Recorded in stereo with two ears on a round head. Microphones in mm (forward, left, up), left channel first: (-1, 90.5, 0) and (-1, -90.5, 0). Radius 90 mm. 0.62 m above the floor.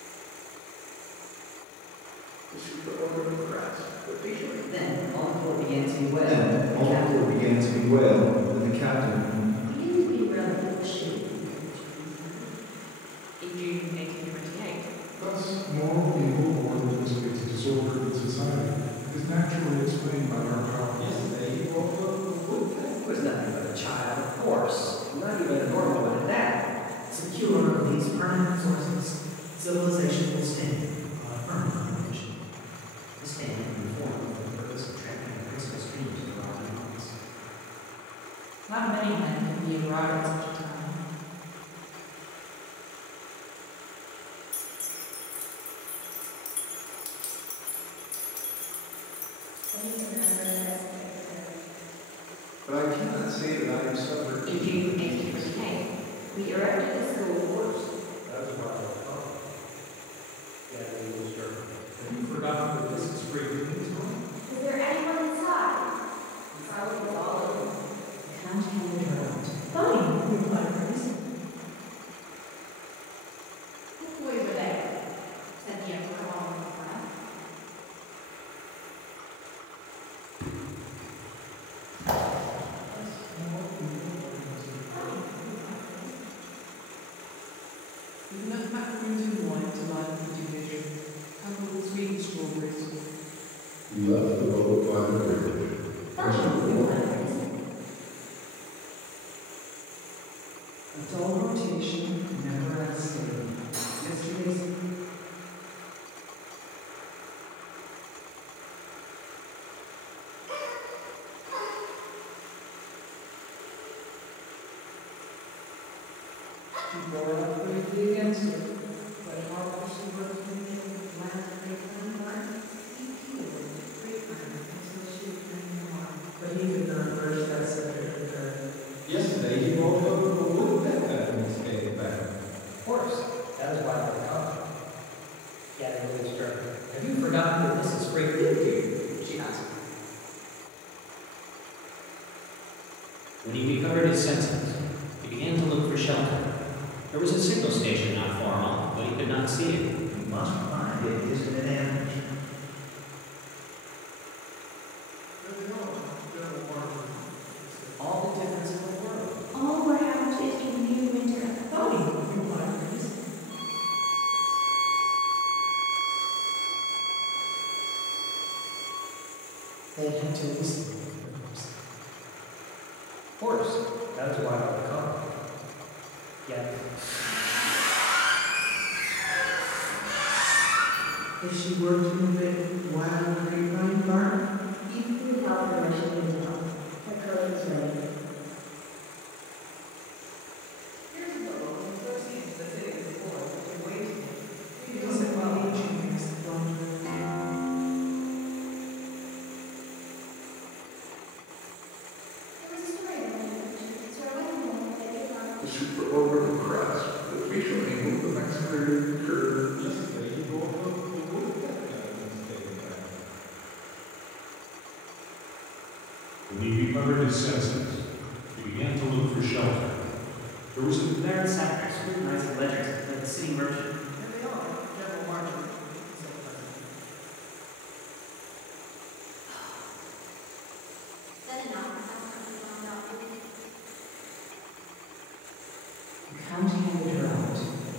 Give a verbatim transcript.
Then Moltor began to bewail. Then Moltor began to bewail, and the captain began to bewail the ship. In June eighteen twenty-eight. Thus, moral evil or anticipated disorder in society is naturally explained by our power. Yesterday, you woke was nothing but a child, of course. Not even a normal one at that. Secure of these permanent sources, civilization will stand on a firm foundation. To stand and reform. Not many men can be abroad at such a time. But I cannot say that I have suffered. In June eighteen fifty-eight, we erected a school force. That's why I thought. Yeah, it was German. Have you forgotten that this is great news? Is there anyone inside? Sorry, it's all over. Count him around. Fine, replied Ernest. Who boys are there? Said the Emperor all in the front. With enough macaroons and wine to line the division, coupled with sweet strawberries. We left the road by the bridge. A dull rotation never had stayed. Yesterday's he bore up bravely against it, but harvest and birth control, land great landmark, he killed great land until she became the mark. But he could not burst that subject with her. Yesterday he rolled over a woodpecker and he skated back. Of course, that is why I come. Getting a little stirred. Have you forgotten that this is great news to you? She asked. When he recovered his senses, he began to look for shelter. There was a signal station not far off, but he could not see it. You must find it, isn't it, Anne? All the difference in the world. All what happened is in the new winter at the pony, replied Ernest. They had to listen. Of course, that is why I would come. Yet. If she were to move it while the grapevine barn, even without permission in the house, her code was ready. Here's a little one who proceeds the city of the boy to wait. He doesn't well ancient makes the phone. Super over the crest, the facial angle of the maxillary curve. Yesterday, you go up the woodpecker and stayed back. When he recovered his senses, he began to look for shelter. There was a Baron Sackner scrutinizing ledgers like a city merchant. There they are, General Marjorie. That enough. Count handed her out,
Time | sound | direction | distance
2.5 | a man speaking | 10° right (ahead or behind) | 0.6 m
4.7 | a man speaking | 25° left (ahead or behind) | 1.0 m
6.2 | a man speaking | 20° right (ahead or behind) | 0.6 m
9.5 | a woman speaking | 45° right (ahead or behind) | 1.4 m
13.4 | a woman speaking | 5° left (ahead or behind) | 0.6 m
15.2 | a man speaking | 15° right (ahead or behind) | 1.1 m
21.0 | a man speaking | 30° right (ahead or behind) | 1.2 m
23.0 | a man speaking | 25° left (ahead or behind) | 0.6 m
27.1 | a man speaking | 30° right (ahead or behind) | 1.5 m
33.2 | a man speaking | 50° left (ahead or behind) | 1.4 m
38.7 | a woman speaking | 20° left (ahead or behind) | 0.8 m
44.5 | keys jangling | 65° left (ahead or behind) | 0.7 m
49.7 | a woman speaking | 50° right (ahead or behind) | 0.8 m
52.7 | a man speaking | centre (ahead or behind) | 0.7 m
54.5 | a woman speaking | 5° left (ahead or behind) | 0.7 m
57.5 | a man speaking | 20° right (ahead or behind) | 1.1 m
64.5 | a woman speaking | 25° left (ahead or behind) | 1.1 m
66.5 | a woman speaking | 25° right (ahead or behind) | 0.5 m
68.2 | a woman speaking | 20° left (ahead or behind) | 1.6 m
69.7 | a woman speaking | 30° left (ahead or behind) | 0.9 m
74.0 | a woman speaking | 25° right (ahead or behind) | 2.0 m
80.4 | a thud | 55° right (ahead or behind) | 0.6 m
82.9 | a man speaking | 20° left (ahead or behind) | 1.8 m
84.9 | a woman speaking | 45° left (ahead or behind) | 1.6 m
88.3 | a woman speaking | 15° left (ahead or behind) | 0.7 m
93.9 | a man speaking | 15° left (ahead or behind) | 1.8 m
96.2 | a woman speaking | 25° left (ahead or behind) | 1.8 m
100.9 | a woman speaking | 5° right (ahead or behind) | 0.8 m
103.7 | cutlery clinking | 45° right (ahead or behind) | 0.9 m
110.5 | a gasp | 65° right (ahead or behind) | 1.2 m
116.9 | a woman speaking | centre (ahead or behind) | 0.8 m
119.8 | a woman speaking | 5° left (ahead or behind) | 1.8 m
126.4 | a woman speaking | 10° right (ahead or behind) | 1.3 m
129.1 | a man speaking | 50° left (ahead or behind) | 1.8 m
132.9 | a man speaking | 40° left (ahead or behind) | 0.9 m
138.4 | a man speaking | 10° right (ahead or behind) | 0.5 m
143.4 | a man speaking | 35° left (ahead or behind) | 0.7 m
150.1 | a man speaking | 45° right (ahead or behind) | 1.6 m
155.4 | a man speaking | 35° left (ahead or behind) | 0.7 m
158.0 | a man speaking | 10° right (ahead or behind) | 0.6 m
159.5 | a woman speaking | 10° left (ahead or behind) | 0.7 m
161.7 | a woman speaking | 25° right (ahead or behind) | 0.8 m
163.5 | a violin | 75° right (ahead or behind) | 1.0 m
170.0 | a man speaking | 25° right (ahead or behind) | 0.6 m
173.4 | a man speaking | centre (ahead or behind) | 0.6 m
176.7 | a squeak | 20° right (ahead or behind) | 1.3 m
181.4 | a woman speaking | 10° right (ahead or behind) | 0.7 m
185.2 | a woman speaking | 30° right (ahead or behind) | 0.7 m
191.1 | a woman speaking | 15° right (ahead or behind) | 1.8 m
194.9 | a woman speaking | 20° left (ahead or behind) | 1.0 m
197.0 | a guitar | 5° right (ahead or behind) | 0.9 m
202.6 | a woman speaking | 25° right (ahead or behind) | 1.0 m
205.6 | a man speaking | 10° right (ahead or behind) | 0.7 m
209.8 | a man speaking | 5° right (ahead or behind) | 1.1 m
216.5 | a man speaking | 20° left (ahead or behind) | 0.9 m
221.2 | a man speaking | 10° left (ahead or behind) | 0.6 m
224.2 | a man speaking | 10° right (ahead or behind) | 0.5 m
229.4 | whispering | 30° left (ahead or behind) | 0.8 m
231.5 | a woman speaking | 25° right (ahead or behind) | 1.3 m
236.3 | a woman speaking | 20° right (ahead or behind) | 1.7 m